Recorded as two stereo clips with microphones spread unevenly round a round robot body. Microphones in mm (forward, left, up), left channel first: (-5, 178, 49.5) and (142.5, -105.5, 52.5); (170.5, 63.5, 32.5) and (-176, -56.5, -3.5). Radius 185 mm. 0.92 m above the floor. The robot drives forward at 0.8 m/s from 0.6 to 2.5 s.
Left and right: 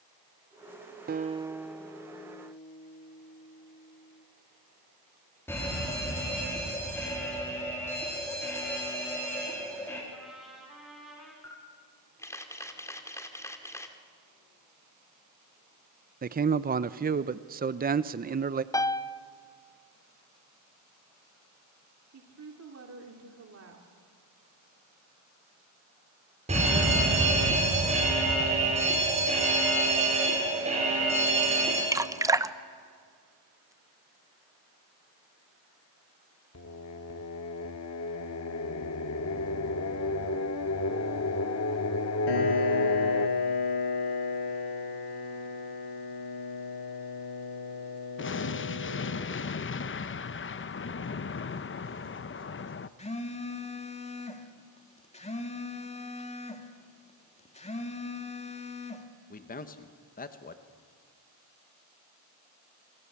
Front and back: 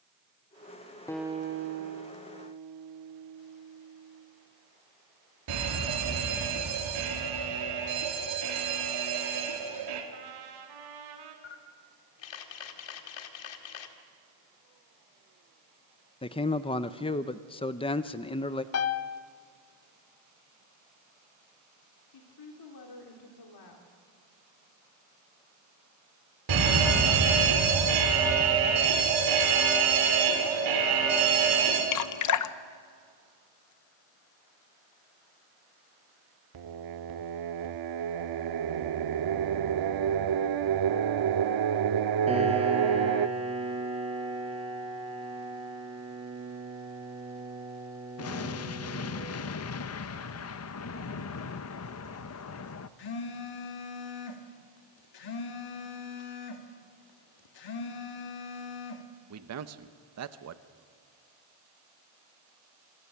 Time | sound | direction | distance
1.1 | a guitar | 65° right | 0.5 m
5.5 | a fire alarm | 160° right | 3.5 m
10.1 | a trumpet | 150° right | 3.5 m
11.4 | a camera shutter | 35° left | 1.9 m
16.2 | a man speaking | 50° right | 0.6 m
18.7 | a piano | 45° left | 0.7 m
22.1 | a woman speaking | 20° right | 2.5 m
26.5 | a fire alarm | 135° right | 5 m
31.9 | dripping | 15° left | 0.8 m
36.5 | singing | 165° left | 0.7 m
42.3 | a piano | 125° left | 3.5 m
48.2 | an explosion | 70° left | 0.8 m
53.0 | a phone buzzing | 50° left | 2 m
59.3 | a man speaking | 175° left | 1.1 m